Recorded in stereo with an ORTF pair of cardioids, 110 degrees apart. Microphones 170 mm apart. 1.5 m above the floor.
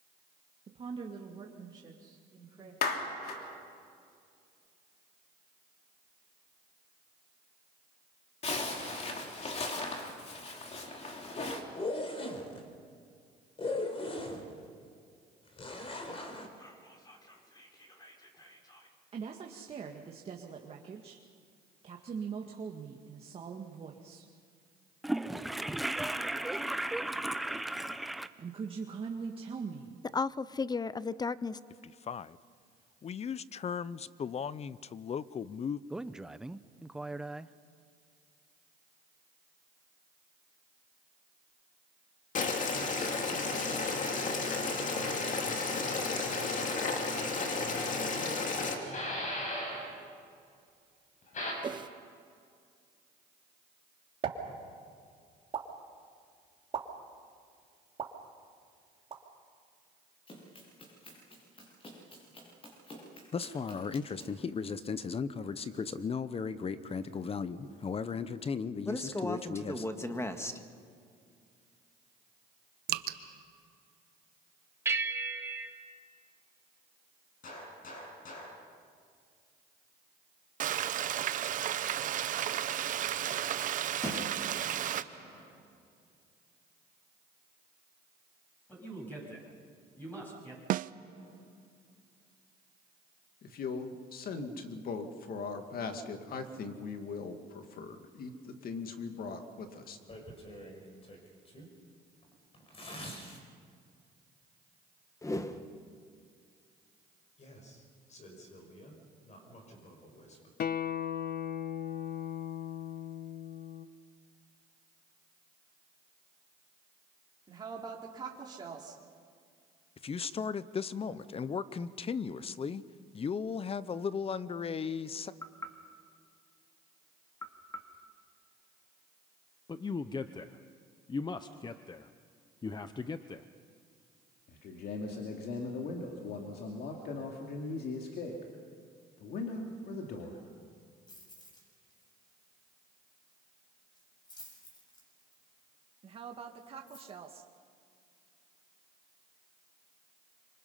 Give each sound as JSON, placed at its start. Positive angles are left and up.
{"t": 0.7, "sound": "a woman speaking", "azimuth_deg": -35, "distance_m": 1.6}
{"t": 2.8, "sound": "a clap", "azimuth_deg": 65, "distance_m": 3.0}
{"t": 8.4, "sound": "a zipper", "azimuth_deg": 40, "distance_m": 3.5}
{"t": 11.8, "sound": "a zipper", "azimuth_deg": 35, "distance_m": 3.5}
{"t": 16.6, "sound": "whispering", "azimuth_deg": 25, "distance_m": 5.5}
{"t": 19.1, "sound": "a woman speaking", "azimuth_deg": -35, "distance_m": 2.0}
{"t": 25.0, "sound": "a toilet flushing", "azimuth_deg": 0, "distance_m": 0.8}
{"t": 28.4, "sound": "a woman speaking", "azimuth_deg": -35, "distance_m": 2.0}
{"t": 30.0, "sound": "a woman speaking", "azimuth_deg": 25, "distance_m": 0.6}
{"t": 31.7, "sound": "a man speaking", "azimuth_deg": 40, "distance_m": 0.6}
{"t": 35.9, "sound": "a man speaking", "azimuth_deg": -5, "distance_m": 0.8}
{"t": 42.4, "sound": "boiling", "azimuth_deg": 50, "distance_m": 3.0}
{"t": 48.9, "sound": "dishes clattering", "azimuth_deg": 50, "distance_m": 7.5}
{"t": 51.6, "sound": "a whoosh", "azimuth_deg": -30, "distance_m": 0.9}
{"t": 54.2, "sound": "a pop", "azimuth_deg": -35, "distance_m": 3.0}
{"t": 60.3, "sound": "running footsteps", "azimuth_deg": 35, "distance_m": 7.5}
{"t": 63.3, "sound": "a man speaking", "azimuth_deg": 35, "distance_m": 0.8}
{"t": 68.8, "sound": "a man speaking", "azimuth_deg": 15, "distance_m": 1.7}
{"t": 72.9, "sound": "dripping", "azimuth_deg": -65, "distance_m": 1.2}
{"t": 74.8, "sound": "a bell", "azimuth_deg": -15, "distance_m": 1.9}
{"t": 77.4, "sound": "a gunshot", "azimuth_deg": 55, "distance_m": 8.0}
{"t": 80.6, "sound": "frying", "azimuth_deg": -50, "distance_m": 0.9}
{"t": 84.0, "sound": "a thud", "azimuth_deg": 20, "distance_m": 7.5}
{"t": 88.7, "sound": "a man speaking", "azimuth_deg": 10, "distance_m": 9.0}
{"t": 90.7, "sound": "a snare drum", "azimuth_deg": -55, "distance_m": 0.6}
{"t": 93.4, "sound": "a man speaking", "azimuth_deg": 60, "distance_m": 2.5}
{"t": 100.1, "sound": "tearing paper", "azimuth_deg": 35, "distance_m": 5.5}
{"t": 105.2, "sound": "a whoosh", "azimuth_deg": 20, "distance_m": 1.4}
{"t": 107.4, "sound": "a man speaking", "azimuth_deg": 45, "distance_m": 6.5}
{"t": 110.6, "sound": "a guitar", "azimuth_deg": 60, "distance_m": 1.1}
{"t": 117.5, "sound": "a woman speaking", "azimuth_deg": -25, "distance_m": 3.5}
{"t": 120.0, "sound": "a man speaking", "azimuth_deg": 35, "distance_m": 0.8}
{"t": 125.4, "sound": "knocking", "azimuth_deg": 20, "distance_m": 2.5}
{"t": 129.7, "sound": "a man speaking", "azimuth_deg": 25, "distance_m": 0.7}
{"t": 134.5, "sound": "a man speaking", "azimuth_deg": 70, "distance_m": 2.5}
{"t": 141.1, "sound": "keys jangling", "azimuth_deg": 25, "distance_m": 7.5}
{"t": 146.0, "sound": "a woman speaking", "azimuth_deg": -35, "distance_m": 1.9}